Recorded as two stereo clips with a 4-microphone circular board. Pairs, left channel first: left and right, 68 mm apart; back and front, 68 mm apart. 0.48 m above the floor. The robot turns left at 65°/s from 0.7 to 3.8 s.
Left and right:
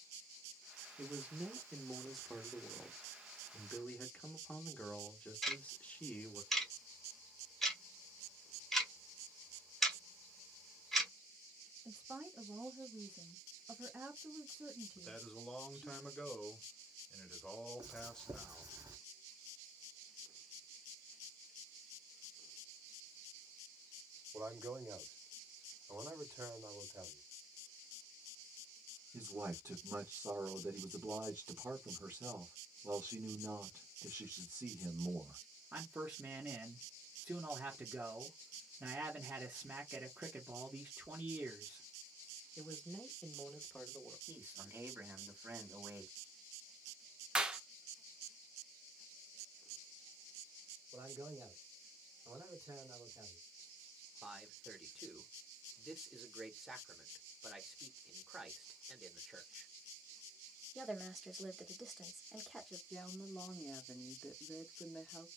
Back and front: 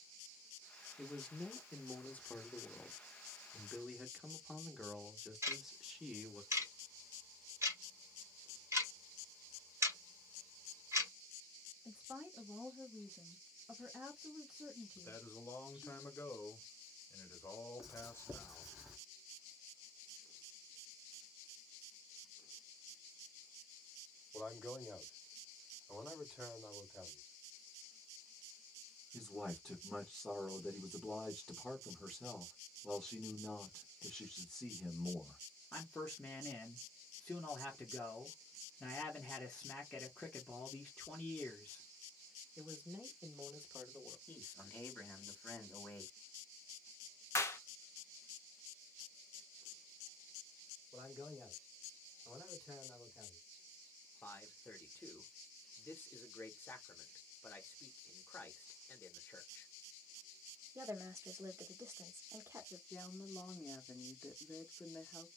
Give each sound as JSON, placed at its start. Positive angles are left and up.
{"t": 1.0, "sound": "a man speaking", "azimuth_deg": -100, "distance_m": 0.7}
{"t": 5.4, "sound": "ticking", "azimuth_deg": 5, "distance_m": 1.2}
{"t": 11.8, "sound": "a woman speaking", "azimuth_deg": -60, "distance_m": 0.9}
{"t": 15.0, "sound": "a man speaking", "azimuth_deg": 165, "distance_m": 0.8}
{"t": 17.8, "sound": "writing", "azimuth_deg": -80, "distance_m": 1.6}
{"t": 24.3, "sound": "a man speaking", "azimuth_deg": -80, "distance_m": 1.8}
{"t": 29.1, "sound": "a man speaking", "azimuth_deg": -100, "distance_m": 1.1}
{"t": 35.7, "sound": "a man speaking", "azimuth_deg": -115, "distance_m": 0.9}
{"t": 42.6, "sound": "a man speaking", "azimuth_deg": 30, "distance_m": 0.8}
{"t": 44.3, "sound": "a man speaking", "azimuth_deg": -125, "distance_m": 1.7}
{"t": 47.4, "sound": "a clap", "azimuth_deg": -160, "distance_m": 0.6}
{"t": 50.9, "sound": "a man speaking", "azimuth_deg": -90, "distance_m": 2.0}
{"t": 54.2, "sound": "a man speaking", "azimuth_deg": -170, "distance_m": 0.9}
{"t": 60.8, "sound": "a woman speaking", "azimuth_deg": 0, "distance_m": 0.9}
{"t": 62.9, "sound": "a woman speaking", "azimuth_deg": 140, "distance_m": 0.7}